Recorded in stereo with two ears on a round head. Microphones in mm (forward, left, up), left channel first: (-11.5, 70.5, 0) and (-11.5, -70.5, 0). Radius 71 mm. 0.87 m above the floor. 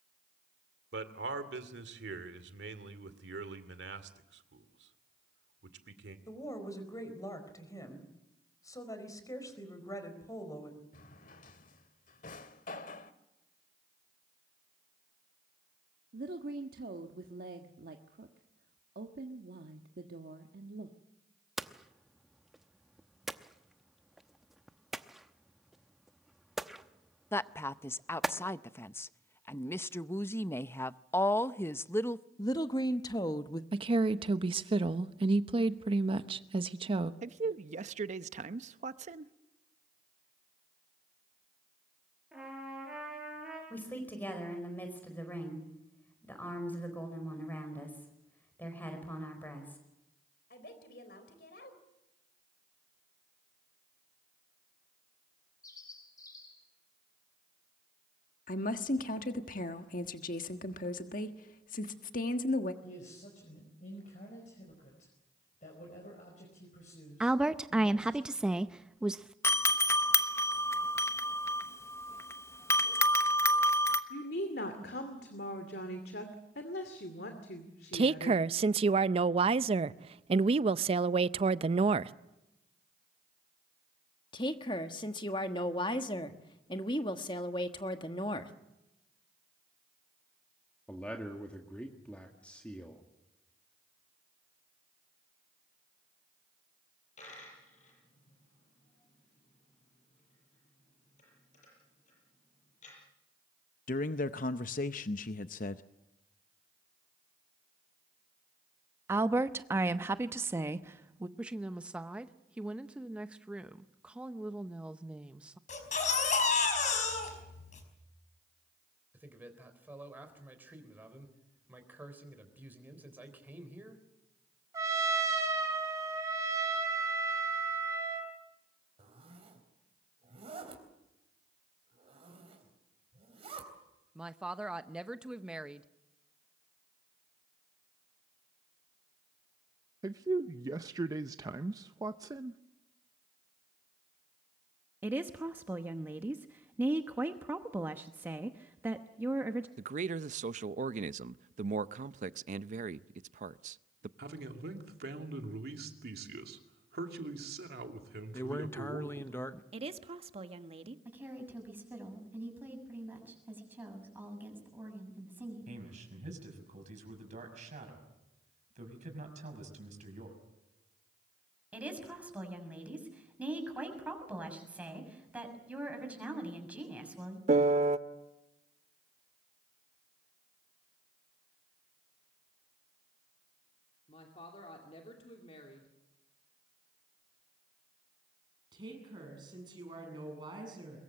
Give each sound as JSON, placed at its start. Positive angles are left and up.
{"t": 0.9, "sound": "a man speaking", "side_deg": -80, "distance_m": 2.0}
{"t": 6.3, "sound": "a woman speaking", "side_deg": 20, "distance_m": 4.5}
{"t": 10.9, "sound": "a drawer", "side_deg": 55, "distance_m": 1.4}
{"t": 16.1, "sound": "a woman speaking", "side_deg": -60, "distance_m": 1.3}
{"t": 21.6, "sound": "hammering", "side_deg": 0, "distance_m": 0.8}
{"t": 27.3, "sound": "a woman speaking", "side_deg": 15, "distance_m": 0.6}
{"t": 32.4, "sound": "a woman speaking", "side_deg": 25, "distance_m": 0.9}
{"t": 33.7, "sound": "a woman speaking", "side_deg": -35, "distance_m": 1.0}
{"t": 37.2, "sound": "a man speaking", "side_deg": -50, "distance_m": 0.9}
{"t": 42.3, "sound": "a trumpet", "side_deg": -5, "distance_m": 8.0}
{"t": 43.7, "sound": "a woman speaking", "side_deg": 10, "distance_m": 4.5}
{"t": 50.5, "sound": "a woman speaking", "side_deg": 65, "distance_m": 4.0}
{"t": 55.6, "sound": "a bird", "side_deg": 25, "distance_m": 7.5}
{"t": 58.5, "sound": "a woman speaking", "side_deg": 60, "distance_m": 1.5}
{"t": 62.8, "sound": "a man speaking", "side_deg": 50, "distance_m": 5.0}
{"t": 67.2, "sound": "a woman speaking", "side_deg": -5, "distance_m": 0.6}
{"t": 69.4, "sound": "a doorbell", "side_deg": 15, "distance_m": 1.1}
{"t": 74.1, "sound": "a woman speaking", "side_deg": 75, "distance_m": 2.5}
{"t": 77.9, "sound": "a woman speaking", "side_deg": -35, "distance_m": 0.5}
{"t": 84.3, "sound": "a woman speaking", "side_deg": 30, "distance_m": 1.4}
{"t": 90.9, "sound": "a man speaking", "side_deg": 10, "distance_m": 2.0}
{"t": 97.2, "sound": "a dropped coin", "side_deg": 45, "distance_m": 8.5}
{"t": 103.9, "sound": "a man speaking", "side_deg": 55, "distance_m": 0.6}
{"t": 109.1, "sound": "a woman speaking", "side_deg": -15, "distance_m": 0.9}
{"t": 111.4, "sound": "a woman speaking", "side_deg": -5, "distance_m": 0.9}
{"t": 115.7, "sound": "a baby crying", "side_deg": 50, "distance_m": 5.0}
{"t": 119.1, "sound": "a man speaking", "side_deg": -10, "distance_m": 4.0}
{"t": 124.7, "sound": "a trumpet", "side_deg": -20, "distance_m": 3.5}
{"t": 129.0, "sound": "a zipper", "side_deg": -40, "distance_m": 4.0}
{"t": 134.2, "sound": "a woman speaking", "side_deg": -5, "distance_m": 0.8}
{"t": 140.0, "sound": "a man speaking", "side_deg": -25, "distance_m": 0.6}
{"t": 145.0, "sound": "a woman speaking", "side_deg": -15, "distance_m": 0.9}
{"t": 149.8, "sound": "a man speaking", "side_deg": -50, "distance_m": 0.5}
{"t": 154.2, "sound": "a man speaking", "side_deg": -70, "distance_m": 2.5}
{"t": 158.3, "sound": "a man speaking", "side_deg": 15, "distance_m": 1.1}
{"t": 159.7, "sound": "a woman speaking", "side_deg": -40, "distance_m": 1.5}
{"t": 161.1, "sound": "a woman speaking", "side_deg": -15, "distance_m": 7.0}
{"t": 165.7, "sound": "a man speaking", "side_deg": -50, "distance_m": 6.0}
{"t": 171.7, "sound": "a woman speaking", "side_deg": -10, "distance_m": 6.5}
{"t": 177.5, "sound": "a piano", "side_deg": -45, "distance_m": 0.8}
{"t": 184.1, "sound": "a woman speaking", "side_deg": 35, "distance_m": 2.5}
{"t": 188.7, "sound": "a woman speaking", "side_deg": -25, "distance_m": 7.5}